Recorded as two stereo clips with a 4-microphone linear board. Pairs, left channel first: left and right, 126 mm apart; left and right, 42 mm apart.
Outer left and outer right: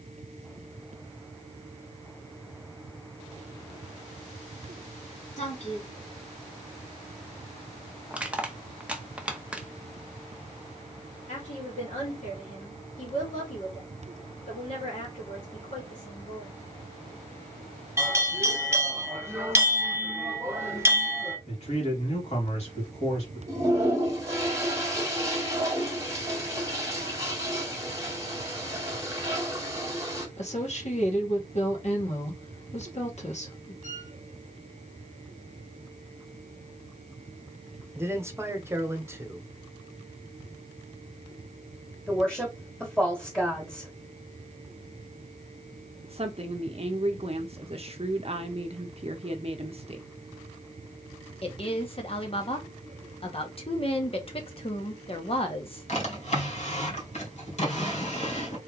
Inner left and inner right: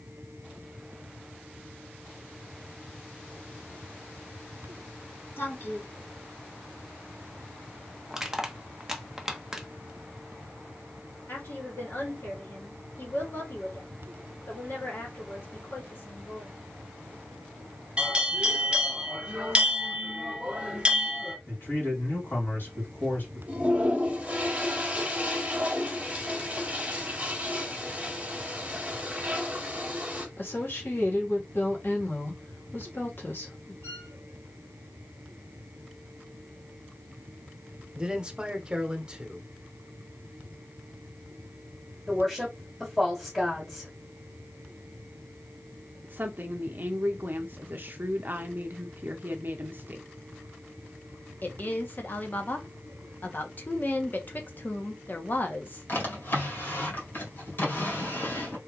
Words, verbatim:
Thank you. After you have been unfair to him, he will love you again, but will never afterwards be quite the same boy. They treated newcomers with coarse. Associated with Bill Enlil was Beltus. It inspired Carolyn too. The worship of false gods. Something in the angry glance of the shrewd eye made him fear he had made a mistake. It is, said Ali Baba, about two men betwixt whom there was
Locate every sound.
5.4 s a woman speaking: 60° left (ahead or behind), 2.5 m
8.1 s crushing: 10° right (ahead or behind), 0.8 m
11.3 s a woman speaking: 60° left (ahead or behind), 2 m
18.0 s a bell: 20° right (ahead or behind), 0.9 m
21.5 s a man speaking: 55° left (ahead or behind), 2.5 m
23.5 s a toilet flushing: 25° right (ahead or behind), 1.5 m
30.4 s a woman speaking: 55° left (ahead or behind), 1.5 m
33.8 s a violin: 65° left (ahead or behind), 2.0 m
38.0 s a man speaking: 20° right (ahead or behind), 0.9 m
42.1 s a woman speaking: 5° left (ahead or behind), 1.7 m
46.0 s a woman speaking: 50° right (ahead or behind), 0.7 m
51.4 s a woman speaking: 45° left (ahead or behind), 1.1 m
55.9 s a drawer: 60° left (ahead or behind), 1.9 m